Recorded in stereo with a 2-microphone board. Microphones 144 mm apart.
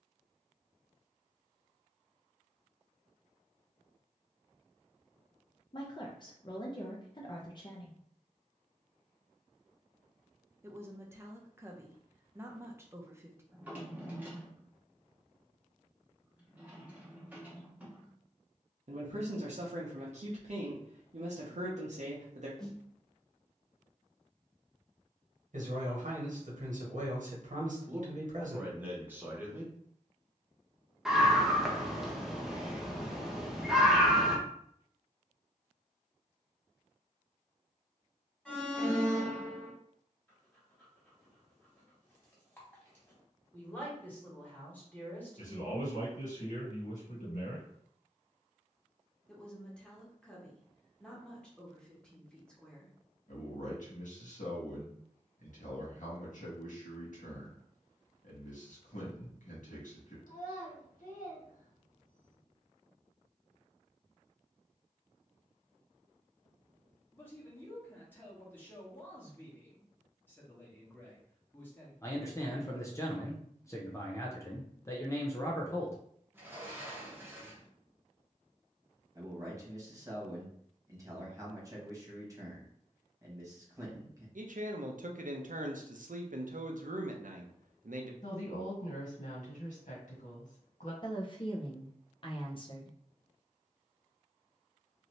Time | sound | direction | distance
5.7 | a woman speaking | 35° left (ahead or behind) | 0.5 m
10.6 | a woman speaking | 20° right (ahead or behind) | 0.6 m
13.5 | a drawer | 10° right (ahead or behind) | 0.9 m
18.9 | a man speaking | 60° right (ahead or behind) | 0.7 m
22.6 | a snare drum | 5° left (ahead or behind) | 0.7 m
25.5 | a man speaking | 70° right (ahead or behind) | 1.3 m
27.9 | a man speaking | 15° right (ahead or behind) | 1.0 m
31.1 | a scream | 5° right (ahead or behind) | 0.8 m
38.5 | an alarm | 5° left (ahead or behind) | 1.8 m
40.3 | breathing | 15° left (ahead or behind) | 1.5 m
43.5 | a woman speaking | 15° left (ahead or behind) | 1.4 m
45.4 | a man speaking | 65° left (ahead or behind) | 1.8 m
49.3 | a woman speaking | 5° left (ahead or behind) | 1.1 m
53.3 | a man speaking | 70° left (ahead or behind) | 1.4 m
60.3 | a child speaking | 85° left | 1.4 m
67.1 | a man speaking | 15° left (ahead or behind) | 1.1 m
72.0 | a man speaking | 20° left (ahead or behind) | 0.5 m
76.3 | a sliding door | 15° right (ahead or behind) | 0.9 m
79.2 | a man speaking | 25° right (ahead or behind) | 1.1 m
84.3 | a man speaking | 75° right (ahead or behind) | 0.6 m
88.2 | a woman speaking | 70° left (ahead or behind) | 1.8 m
91.0 | a woman speaking | 40° left (ahead or behind) | 0.7 m